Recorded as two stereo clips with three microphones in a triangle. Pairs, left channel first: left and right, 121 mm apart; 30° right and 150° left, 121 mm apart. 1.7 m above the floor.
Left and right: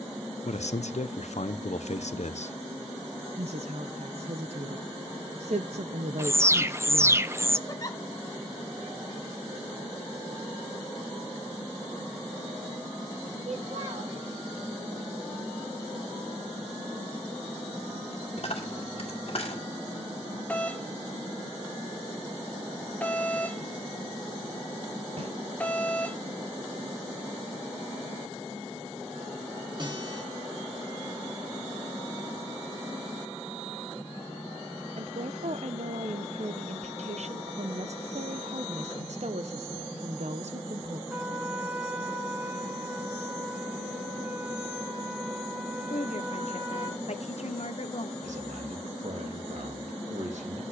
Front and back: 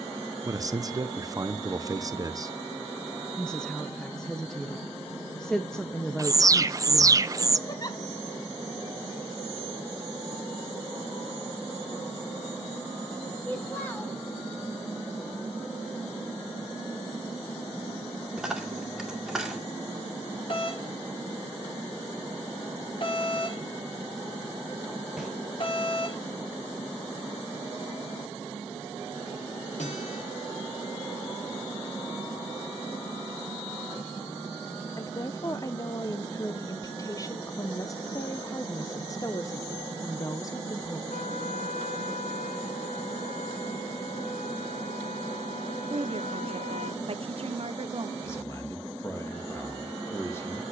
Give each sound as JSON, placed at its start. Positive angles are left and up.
{"t": 0.5, "sound": "a man speaking", "azimuth_deg": 95, "distance_m": 0.8}
{"t": 3.4, "sound": "a woman speaking", "azimuth_deg": -115, "distance_m": 0.8}
{"t": 6.2, "sound": "an alarm", "azimuth_deg": -155, "distance_m": 0.5}
{"t": 7.7, "sound": "a giggle", "azimuth_deg": 30, "distance_m": 1.0}
{"t": 13.4, "sound": "a child speaking", "azimuth_deg": -105, "distance_m": 2.5}
{"t": 18.4, "sound": "a dropped coin", "azimuth_deg": 65, "distance_m": 2.0}
{"t": 20.5, "sound": "a doorbell", "azimuth_deg": 10, "distance_m": 1.4}
{"t": 25.2, "sound": "a snare drum", "azimuth_deg": -120, "distance_m": 5.0}
{"t": 29.8, "sound": "a guitar", "azimuth_deg": -40, "distance_m": 5.5}
{"t": 35.0, "sound": "a woman speaking", "azimuth_deg": -90, "distance_m": 0.9}
{"t": 41.1, "sound": "a trumpet", "azimuth_deg": -15, "distance_m": 5.0}
{"t": 45.9, "sound": "a woman speaking", "azimuth_deg": 115, "distance_m": 1.0}
{"t": 48.2, "sound": "a man speaking", "azimuth_deg": -100, "distance_m": 2.5}